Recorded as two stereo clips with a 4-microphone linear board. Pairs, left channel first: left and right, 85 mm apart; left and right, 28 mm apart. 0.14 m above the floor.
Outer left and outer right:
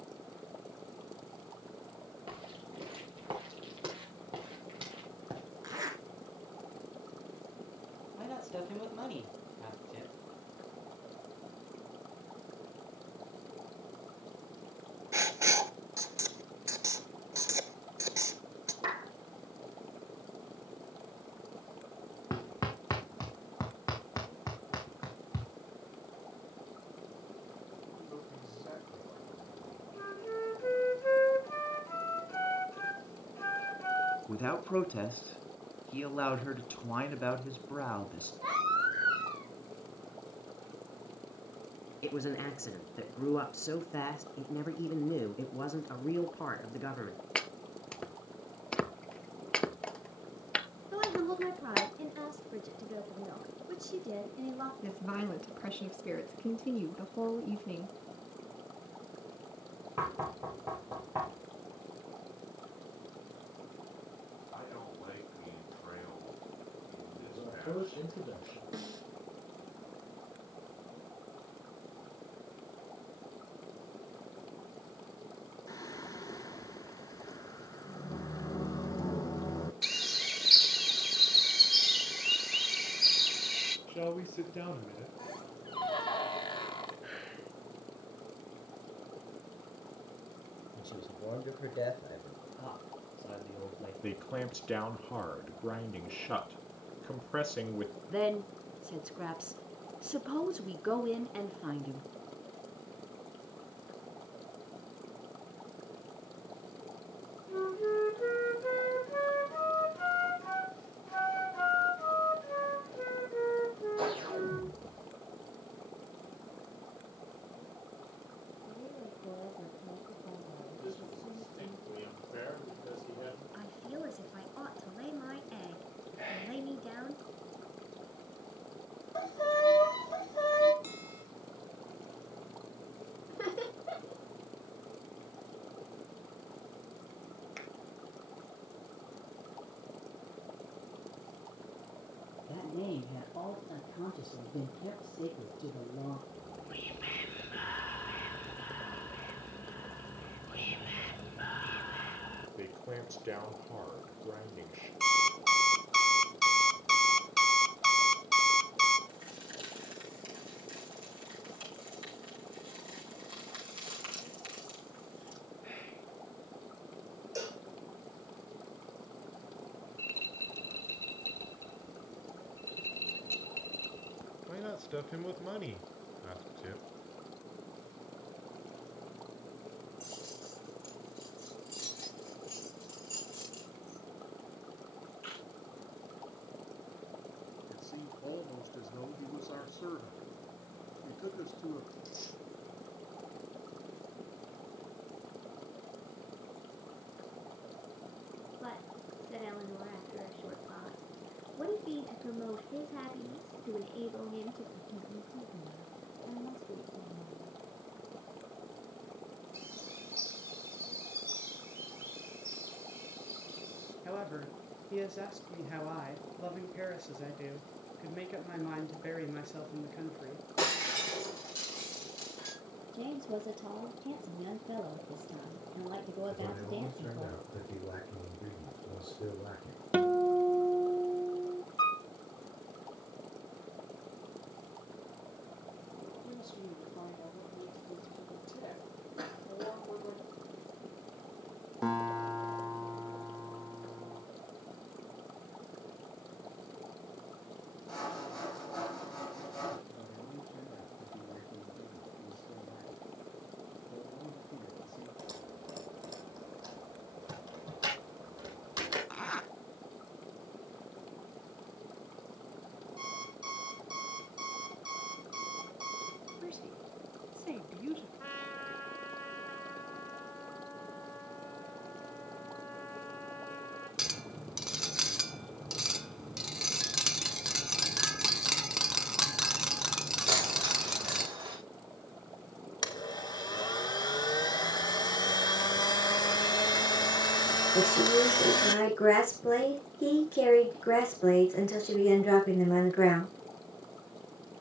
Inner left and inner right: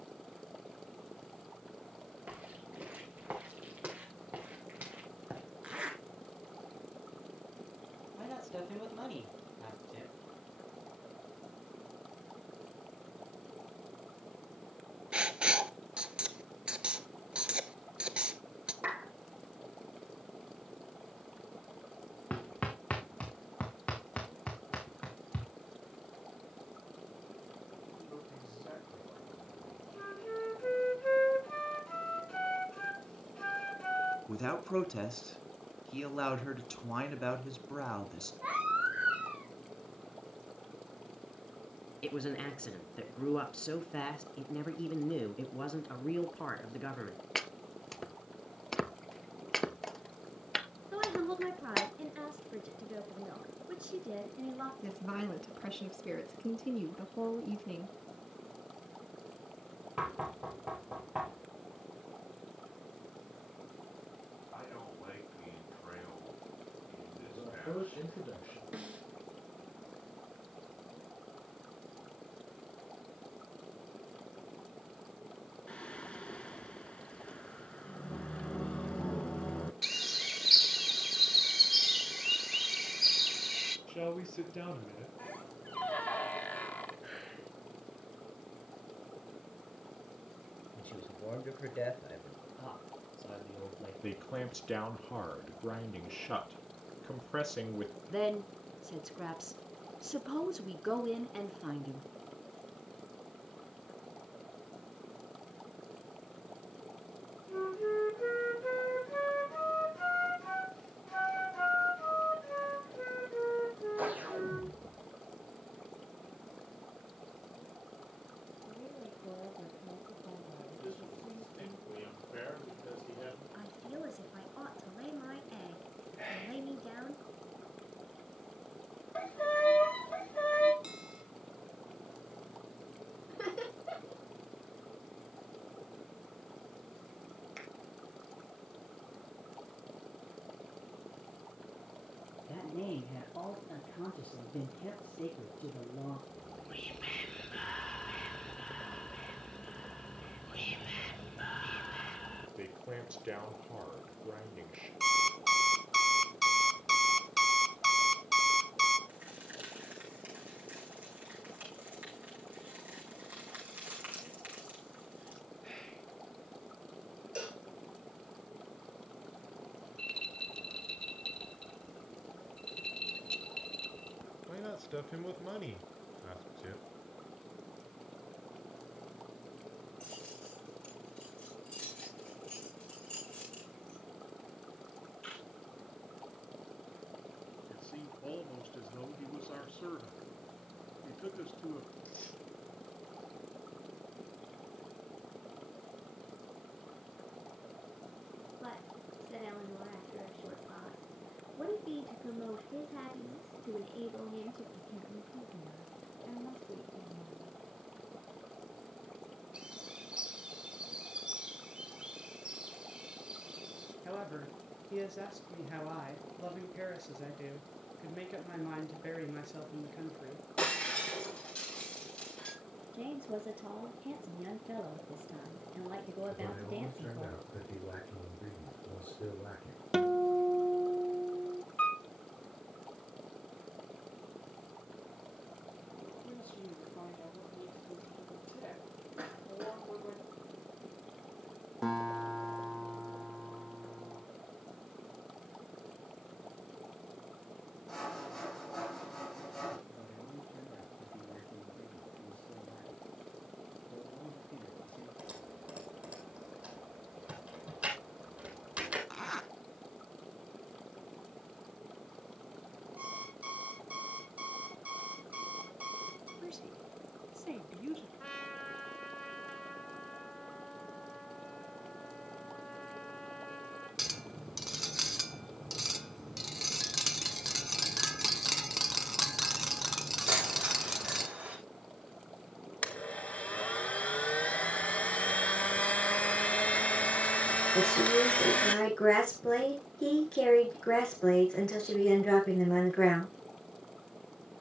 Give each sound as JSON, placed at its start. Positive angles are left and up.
{"t": 2.3, "sound": "footsteps", "side_deg": -90, "distance_m": 6.5}
{"t": 5.6, "sound": "a zipper", "side_deg": -45, "distance_m": 2.0}
{"t": 8.2, "sound": "a man speaking", "side_deg": -5, "distance_m": 4.5}
{"t": 15.1, "sound": "writing", "side_deg": -35, "distance_m": 0.6}
{"t": 18.8, "sound": "a clap", "side_deg": -70, "distance_m": 6.5}
{"t": 22.3, "sound": "hammering", "side_deg": 40, "distance_m": 3.0}
{"t": 28.0, "sound": "a man speaking", "side_deg": -5, "distance_m": 6.0}
{"t": 29.9, "sound": "a flute", "side_deg": 30, "distance_m": 1.4}
{"t": 34.3, "sound": "a man speaking", "side_deg": 20, "distance_m": 1.5}
{"t": 38.4, "sound": "a baby crying", "side_deg": -55, "distance_m": 4.0}
{"t": 42.0, "sound": "a man speaking", "side_deg": 35, "distance_m": 1.7}
{"t": 47.4, "sound": "chopping", "side_deg": 10, "distance_m": 0.6}
{"t": 50.9, "sound": "a woman speaking", "side_deg": -45, "distance_m": 2.0}
{"t": 54.8, "sound": "a woman speaking", "side_deg": 10, "distance_m": 1.1}
{"t": 60.0, "sound": "knocking", "side_deg": -35, "distance_m": 3.5}
{"t": 64.5, "sound": "a man speaking", "side_deg": 45, "distance_m": 8.0}
{"t": 67.2, "sound": "a man speaking", "side_deg": 45, "distance_m": 4.0}
{"t": 68.7, "sound": "a snare drum", "side_deg": -50, "distance_m": 1.7}
{"t": 75.7, "sound": "singing", "side_deg": 45, "distance_m": 0.6}
{"t": 79.8, "sound": "a bird", "side_deg": 0, "distance_m": 0.6}
{"t": 83.9, "sound": "a man speaking", "side_deg": 25, "distance_m": 2.5}
{"t": 85.2, "sound": "a squeak", "side_deg": 65, "distance_m": 1.1}
{"t": 87.0, "sound": "whispering", "side_deg": -5, "distance_m": 1.2}
{"t": 90.8, "sound": "a man speaking", "side_deg": 55, "distance_m": 2.0}
{"t": 92.6, "sound": "a man speaking", "side_deg": 20, "distance_m": 3.5}
{"t": 94.0, "sound": "a man speaking", "side_deg": 0, "distance_m": 1.1}
{"t": 98.1, "sound": "a woman speaking", "side_deg": -10, "distance_m": 1.6}
{"t": 107.5, "sound": "a flute", "side_deg": 15, "distance_m": 7.0}
{"t": 114.0, "sound": "a whoosh", "side_deg": -80, "distance_m": 1.9}
{"t": 118.7, "sound": "a woman speaking", "side_deg": 35, "distance_m": 3.0}
{"t": 120.8, "sound": "a man speaking", "side_deg": 45, "distance_m": 7.0}
{"t": 123.5, "sound": "a woman speaking", "side_deg": -5, "distance_m": 1.9}
{"t": 126.2, "sound": "whispering", "side_deg": 20, "distance_m": 7.5}
{"t": 129.2, "sound": "a violin", "side_deg": 55, "distance_m": 1.2}
{"t": 130.8, "sound": "a bell", "side_deg": -30, "distance_m": 2.5}
{"t": 133.3, "sound": "laughter", "side_deg": 25, "distance_m": 8.5}
{"t": 137.6, "sound": "a finger snap", "side_deg": 0, "distance_m": 3.0}
{"t": 142.5, "sound": "a man speaking", "side_deg": 60, "distance_m": 2.5}
{"t": 146.3, "sound": "whispering", "side_deg": 20, "distance_m": 1.9}
{"t": 152.6, "sound": "a man speaking", "side_deg": -40, "distance_m": 2.5}
{"t": 155.0, "sound": "an alarm clock", "side_deg": 5, "distance_m": 0.8}
{"t": 159.1, "sound": "a crack", "side_deg": -75, "distance_m": 6.5}
{"t": 165.6, "sound": "whispering", "side_deg": 20, "distance_m": 1.5}
{"t": 167.3, "sound": "a cowbell", "side_deg": -40, "distance_m": 3.5}
{"t": 170.0, "sound": "a rattle", "side_deg": 30, "distance_m": 1.1}
{"t": 174.5, "sound": "a man speaking", "side_deg": -10, "distance_m": 1.5}
{"t": 180.0, "sound": "keys jangling", "side_deg": 30, "distance_m": 8.5}
{"t": 185.2, "sound": "a camera shutter", "side_deg": 30, "distance_m": 8.5}
{"t": 187.7, "sound": "a man speaking", "side_deg": 40, "distance_m": 1.6}
{"t": 191.9, "sound": "tearing paper", "side_deg": 45, "distance_m": 4.5}
{"t": 198.6, "sound": "a woman speaking", "side_deg": 0, "distance_m": 1.5}
{"t": 204.7, "sound": "a woman speaking", "side_deg": 45, "distance_m": 2.0}
{"t": 209.5, "sound": "a bird", "side_deg": -35, "distance_m": 3.0}
{"t": 214.1, "sound": "a man speaking", "side_deg": -5, "distance_m": 3.0}
{"t": 220.6, "sound": "breaking glass", "side_deg": 35, "distance_m": 8.5}
{"t": 222.9, "sound": "a woman speaking", "side_deg": -65, "distance_m": 3.5}
{"t": 226.3, "sound": "a man speaking", "side_deg": 60, "distance_m": 5.5}
{"t": 229.9, "sound": "a guitar", "side_deg": -15, "distance_m": 0.7}
{"t": 231.8, "sound": "a piano", "side_deg": 55, "distance_m": 3.0}
{"t": 236.2, "sound": "a woman speaking", "side_deg": 50, "distance_m": 5.5}
{"t": 239.2, "sound": "a cough", "side_deg": -65, "distance_m": 5.5}
{"t": 241.8, "sound": "a guitar", "side_deg": -5, "distance_m": 3.0}
{"t": 247.9, "sound": "sawing", "side_deg": 10, "distance_m": 7.0}
{"t": 249.9, "sound": "a man speaking", "side_deg": 50, "distance_m": 3.5}
{"t": 255.2, "sound": "typing on a keyboard", "side_deg": -55, "distance_m": 4.5}
{"t": 259.1, "sound": "a zipper", "side_deg": 15, "distance_m": 0.8}
{"t": 263.0, "sound": "an alarm clock", "side_deg": -65, "distance_m": 3.0}
{"t": 266.4, "sound": "a woman speaking", "side_deg": -15, "distance_m": 1.0}
{"t": 268.2, "sound": "a trumpet", "side_deg": 25, "distance_m": 2.0}
{"t": 274.0, "sound": "a clink", "side_deg": -5, "distance_m": 0.8}
{"t": 280.3, "sound": "keys jangling", "side_deg": -65, "distance_m": 4.5}
{"t": 282.8, "sound": "a blender", "side_deg": 55, "distance_m": 0.9}
{"t": 287.8, "sound": "a woman speaking", "side_deg": 30, "distance_m": 8.0}